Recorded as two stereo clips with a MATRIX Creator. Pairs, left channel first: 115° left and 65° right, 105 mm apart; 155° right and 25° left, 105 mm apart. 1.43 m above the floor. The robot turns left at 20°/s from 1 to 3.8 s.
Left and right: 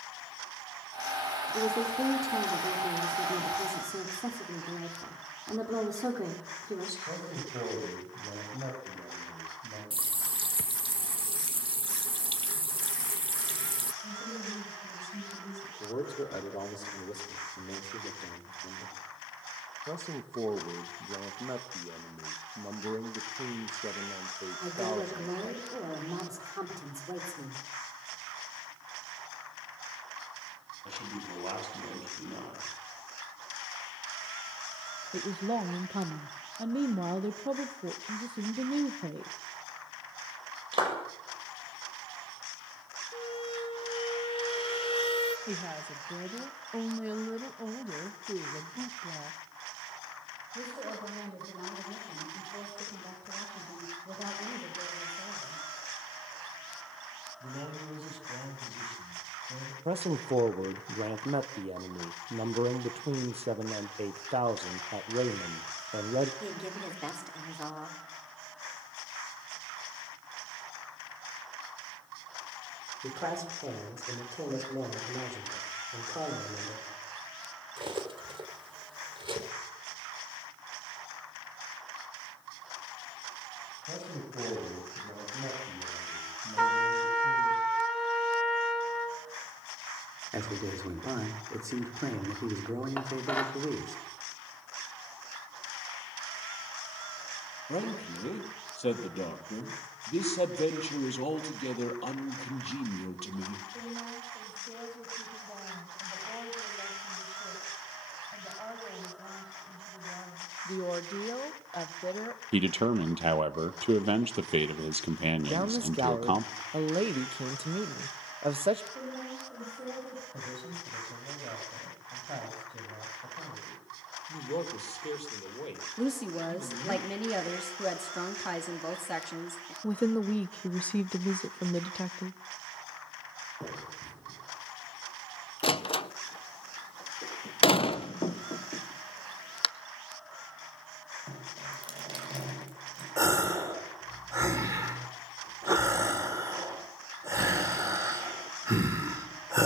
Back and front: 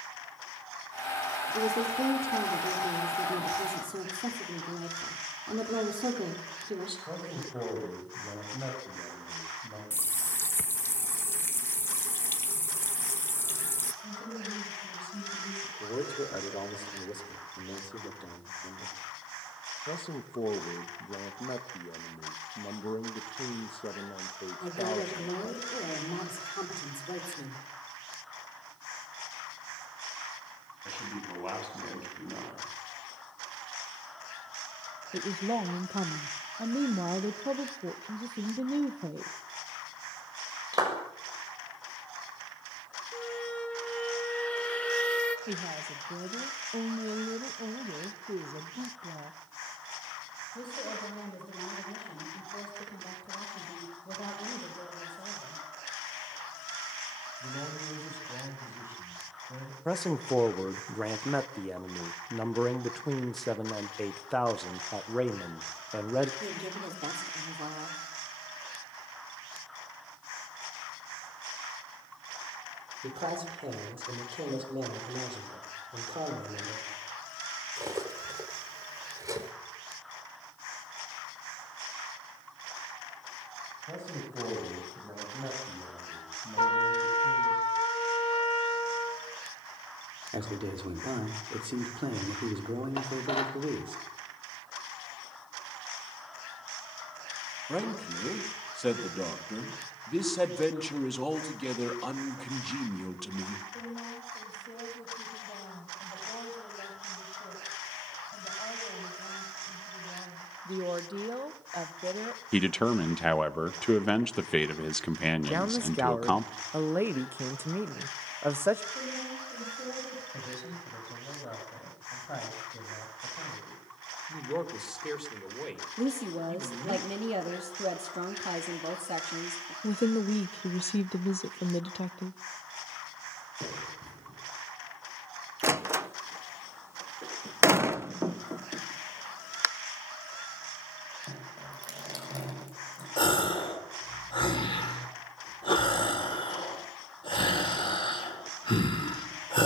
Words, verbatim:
It was this very time of evenings that made the present so excessively delightful, and the blow was so good to us. How can you tell me that not to know? The words were uttered almost in a whisper, and Nancy looked down the window. Pressing forward, Grant met the enemy, numbering between seven and eight thousand. A word of lord or a modest competence waits me. That should be the last man to die. It was long in coming, and meanwhile their troubled fortunes assumed a new phase. He has a brother, only a little older, who is a bootblack. Mister Abraham was denied admission and forced to come back to Washington without any degree of salary. The Lord was a strong position. Pressing forward, Grant met the enemy, numbering between seven and eight thousand at Raymond, and led. He had given his best and his all. We clasped hands in the keenest manner imaginable, and calling one another. Pressing forward, Grant met the enemy, numbering between. As the days went by, it seemed plain that he was growing in favor of Louise. Frankly, said the doctor, this adventure is altogether uncongenial to me. The ordeal of bitter... He determined, however, to avenge the fate of his companions. Down this and gallery, to accomplish... a lady came to meet me, of such... New York was scarcely awake. Lucy was, like many others who had strong ties in both sections. Within the week, he received a visit from the detective.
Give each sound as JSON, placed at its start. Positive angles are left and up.
{"t": 1.5, "sound": "a woman speaking", "azimuth_deg": 35, "distance_m": 3.0}
{"t": 7.1, "sound": "a man speaking", "azimuth_deg": -55, "distance_m": 6.5}
{"t": 9.9, "sound": "a running tap", "azimuth_deg": -90, "distance_m": 1.0}
{"t": 14.0, "sound": "a woman speaking", "azimuth_deg": -125, "distance_m": 9.5}
{"t": 15.8, "sound": "a man speaking", "azimuth_deg": 160, "distance_m": 4.0}
{"t": 19.9, "sound": "a man speaking", "azimuth_deg": -125, "distance_m": 1.6}
{"t": 24.6, "sound": "a woman speaking", "azimuth_deg": -125, "distance_m": 4.5}
{"t": 30.9, "sound": "a man speaking", "azimuth_deg": -55, "distance_m": 9.0}
{"t": 35.1, "sound": "a woman speaking", "azimuth_deg": -30, "distance_m": 1.0}
{"t": 40.7, "sound": "a clap", "azimuth_deg": -30, "distance_m": 6.5}
{"t": 43.1, "sound": "a squeak", "azimuth_deg": 125, "distance_m": 2.5}
{"t": 45.5, "sound": "a woman speaking", "azimuth_deg": 10, "distance_m": 1.5}
{"t": 50.5, "sound": "a woman speaking", "azimuth_deg": -120, "distance_m": 6.0}
{"t": 57.4, "sound": "a man speaking", "azimuth_deg": -45, "distance_m": 7.0}
{"t": 59.9, "sound": "a man speaking", "azimuth_deg": -70, "distance_m": 1.2}
{"t": 66.4, "sound": "a woman speaking", "azimuth_deg": 20, "distance_m": 4.0}
{"t": 73.0, "sound": "a man speaking", "azimuth_deg": -5, "distance_m": 4.5}
{"t": 77.8, "sound": "cutlery clinking", "azimuth_deg": -35, "distance_m": 3.0}
{"t": 83.9, "sound": "a man speaking", "azimuth_deg": -40, "distance_m": 7.5}
{"t": 86.6, "sound": "a trumpet", "azimuth_deg": -155, "distance_m": 3.0}
{"t": 90.3, "sound": "a man speaking", "azimuth_deg": -10, "distance_m": 3.5}
{"t": 93.0, "sound": "dishes clattering", "azimuth_deg": -170, "distance_m": 2.5}
{"t": 97.7, "sound": "a man speaking", "azimuth_deg": 115, "distance_m": 2.0}
{"t": 103.7, "sound": "a woman speaking", "azimuth_deg": -150, "distance_m": 7.0}
{"t": 110.7, "sound": "a woman speaking", "azimuth_deg": 65, "distance_m": 1.4}
{"t": 112.5, "sound": "a man speaking", "azimuth_deg": -75, "distance_m": 0.9}
{"t": 115.5, "sound": "a man speaking", "azimuth_deg": -45, "distance_m": 0.8}
{"t": 119.0, "sound": "a woman speaking", "azimuth_deg": -15, "distance_m": 8.0}
{"t": 120.3, "sound": "a man speaking", "azimuth_deg": -100, "distance_m": 7.5}
{"t": 124.3, "sound": "a man speaking", "azimuth_deg": 105, "distance_m": 2.5}
{"t": 126.0, "sound": "a woman speaking", "azimuth_deg": 20, "distance_m": 2.0}
{"t": 129.8, "sound": "a woman speaking", "azimuth_deg": -170, "distance_m": 0.7}
{"t": 133.6, "sound": "a finger snap", "azimuth_deg": 0, "distance_m": 9.0}
{"t": 135.6, "sound": "a door slam", "azimuth_deg": 85, "distance_m": 0.5}
{"t": 141.3, "sound": "dripping", "azimuth_deg": -30, "distance_m": 6.5}
{"t": 143.2, "sound": "a gasp", "azimuth_deg": -125, "distance_m": 2.5}